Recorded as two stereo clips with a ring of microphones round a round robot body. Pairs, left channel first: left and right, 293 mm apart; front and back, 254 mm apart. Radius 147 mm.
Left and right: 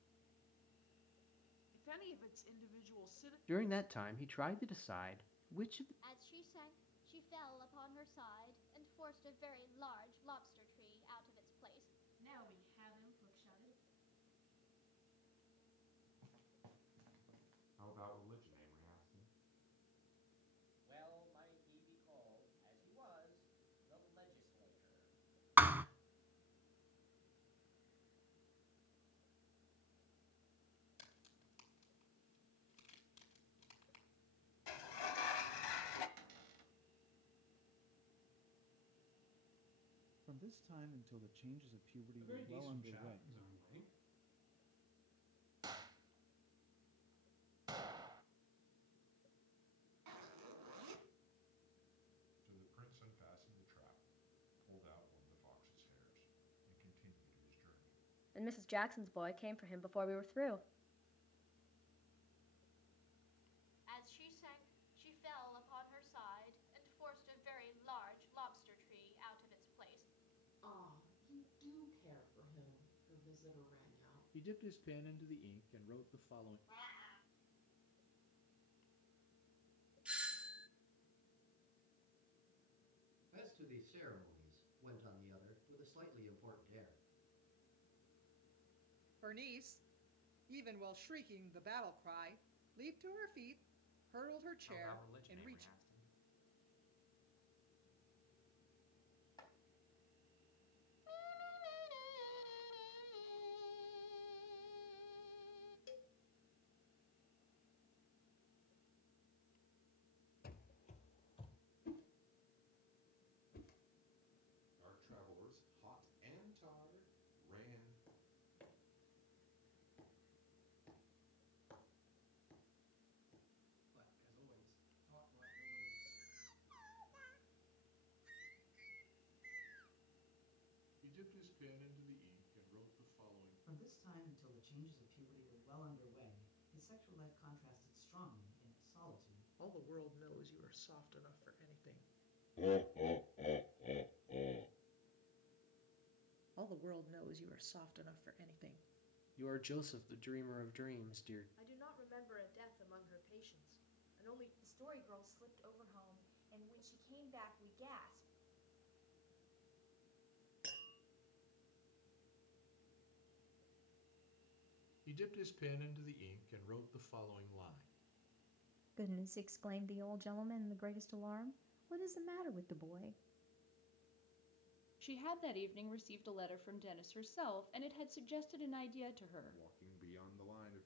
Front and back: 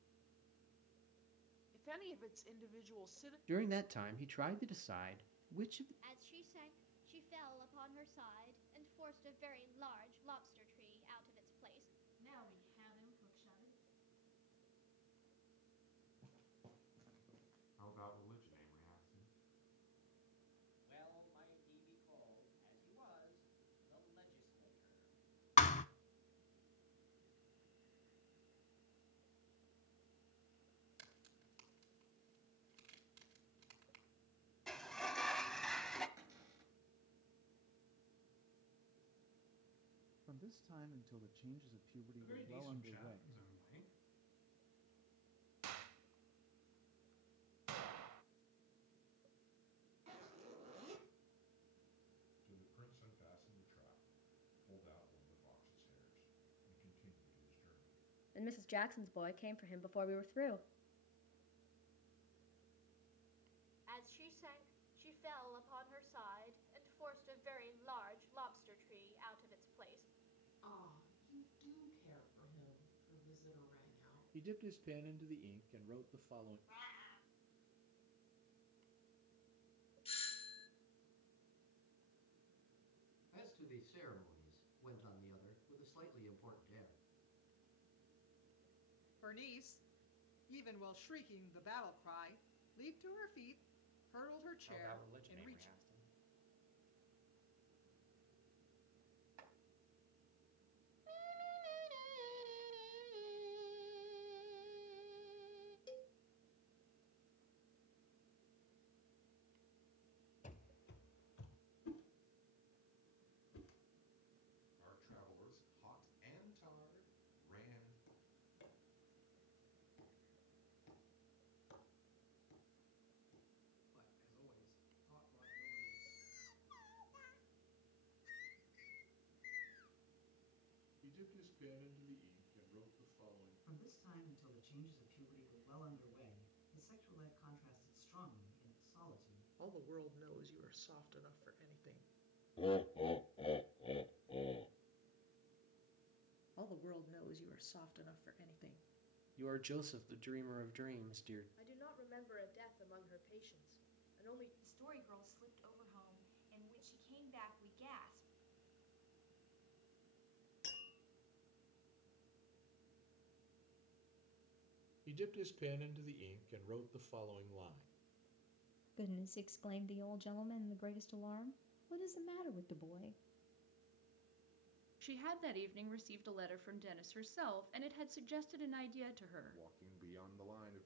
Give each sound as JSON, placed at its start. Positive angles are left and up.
{"t": 1.7, "sound": "a woman speaking", "azimuth_deg": 90, "distance_m": 1.2}
{"t": 3.5, "sound": "a man speaking", "azimuth_deg": 170, "distance_m": 0.6}
{"t": 6.0, "sound": "a woman speaking", "azimuth_deg": 155, "distance_m": 1.0}
{"t": 12.2, "sound": "a woman speaking", "azimuth_deg": -130, "distance_m": 6.0}
{"t": 16.1, "sound": "footsteps", "azimuth_deg": -115, "distance_m": 3.5}
{"t": 17.8, "sound": "a man speaking", "azimuth_deg": -10, "distance_m": 4.5}
{"t": 20.9, "sound": "a man speaking", "azimuth_deg": -15, "distance_m": 4.5}
{"t": 25.6, "sound": "a thud", "azimuth_deg": -15, "distance_m": 0.5}
{"t": 31.0, "sound": "a crack", "azimuth_deg": 155, "distance_m": 4.5}
{"t": 34.7, "sound": "a sliding door", "azimuth_deg": 90, "distance_m": 1.5}
{"t": 36.2, "sound": "a cupboard door", "azimuth_deg": -100, "distance_m": 3.0}
{"t": 40.3, "sound": "a man speaking", "azimuth_deg": -125, "distance_m": 0.5}
{"t": 42.2, "sound": "a man speaking", "azimuth_deg": -15, "distance_m": 8.5}
{"t": 45.6, "sound": "a gunshot", "azimuth_deg": -165, "distance_m": 0.6}
{"t": 50.1, "sound": "a zipper", "azimuth_deg": -110, "distance_m": 3.0}
{"t": 52.5, "sound": "a man speaking", "azimuth_deg": -70, "distance_m": 3.5}
{"t": 58.4, "sound": "a woman speaking", "azimuth_deg": 5, "distance_m": 0.6}
{"t": 63.9, "sound": "a woman speaking", "azimuth_deg": 100, "distance_m": 2.0}
{"t": 70.6, "sound": "a woman speaking", "azimuth_deg": 15, "distance_m": 7.5}
{"t": 74.3, "sound": "a man speaking", "azimuth_deg": 130, "distance_m": 0.9}
{"t": 76.7, "sound": "a cat meowing", "azimuth_deg": 15, "distance_m": 3.5}
{"t": 80.0, "sound": "a doorbell", "azimuth_deg": -10, "distance_m": 1.1}
{"t": 83.3, "sound": "a man speaking", "azimuth_deg": -25, "distance_m": 6.5}
{"t": 89.2, "sound": "a woman speaking", "azimuth_deg": -35, "distance_m": 1.0}
{"t": 94.7, "sound": "a man speaking", "azimuth_deg": 125, "distance_m": 3.0}
{"t": 99.4, "sound": "chopping", "azimuth_deg": 165, "distance_m": 4.0}
{"t": 101.1, "sound": "singing", "azimuth_deg": 120, "distance_m": 0.9}
{"t": 105.9, "sound": "a cowbell", "azimuth_deg": 65, "distance_m": 1.6}
{"t": 110.4, "sound": "running footsteps", "azimuth_deg": 50, "distance_m": 0.7}
{"t": 111.8, "sound": "a whoosh", "azimuth_deg": 30, "distance_m": 2.0}
{"t": 114.8, "sound": "a man speaking", "azimuth_deg": -20, "distance_m": 9.5}
{"t": 118.1, "sound": "tapping", "azimuth_deg": 5, "distance_m": 5.0}
{"t": 123.9, "sound": "a man speaking", "azimuth_deg": -35, "distance_m": 7.0}
{"t": 125.4, "sound": "singing", "azimuth_deg": -5, "distance_m": 1.0}
{"t": 131.0, "sound": "a man speaking", "azimuth_deg": -130, "distance_m": 5.5}
{"t": 133.7, "sound": "a man speaking", "azimuth_deg": 15, "distance_m": 7.5}
{"t": 139.6, "sound": "a woman speaking", "azimuth_deg": 140, "distance_m": 1.9}
{"t": 142.6, "sound": "laughter", "azimuth_deg": 50, "distance_m": 0.6}
{"t": 146.6, "sound": "a woman speaking", "azimuth_deg": -45, "distance_m": 1.0}
{"t": 149.4, "sound": "a man speaking", "azimuth_deg": 140, "distance_m": 1.3}
{"t": 151.6, "sound": "a woman speaking", "azimuth_deg": 45, "distance_m": 2.0}
{"t": 154.6, "sound": "a woman speaking", "azimuth_deg": -170, "distance_m": 3.0}
{"t": 160.6, "sound": "tapping", "azimuth_deg": -5, "distance_m": 7.0}
{"t": 165.1, "sound": "a man speaking", "azimuth_deg": 120, "distance_m": 1.9}
{"t": 169.0, "sound": "a woman speaking", "azimuth_deg": -20, "distance_m": 0.7}
{"t": 175.0, "sound": "a woman speaking", "azimuth_deg": 155, "distance_m": 1.1}
{"t": 179.5, "sound": "a man speaking", "azimuth_deg": 110, "distance_m": 1.2}